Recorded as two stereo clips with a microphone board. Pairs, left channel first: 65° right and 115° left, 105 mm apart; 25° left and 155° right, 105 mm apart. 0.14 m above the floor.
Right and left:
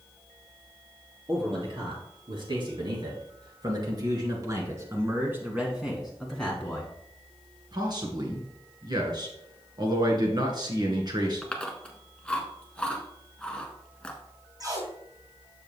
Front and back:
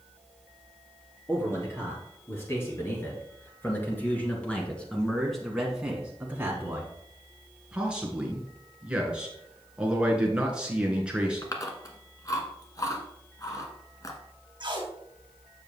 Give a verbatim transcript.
Over went the cot, with Stacy beneath it. From the confusion of blankets emerged the red face of the fat boy. Possibly, yes, although I did not see any trace.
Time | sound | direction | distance
1.3 | a man speaking | 85° left | 3.5 m
7.7 | a man speaking | 125° left | 1.6 m
11.4 | chewing | 5° left | 1.1 m
14.6 | tape being pulled | 165° left | 2 m